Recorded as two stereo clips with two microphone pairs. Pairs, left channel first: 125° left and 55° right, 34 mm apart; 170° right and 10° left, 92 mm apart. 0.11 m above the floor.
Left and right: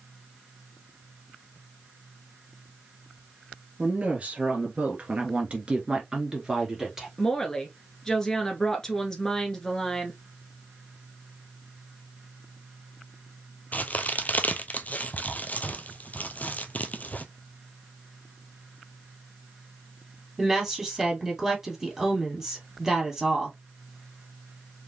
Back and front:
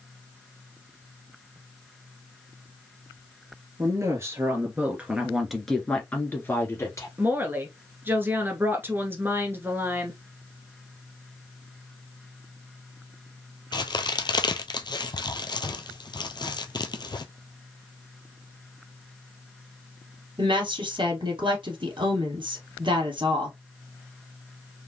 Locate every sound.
3.8 s a woman speaking: 30° right, 2 m; by 7.1 s 130° right, 1.9 m
7.2 s a woman speaking: 60° left, 1.4 m
13.7 s a crack: 155° left, 0.6 m
20.4 s a woman speaking: 20° left, 2.5 m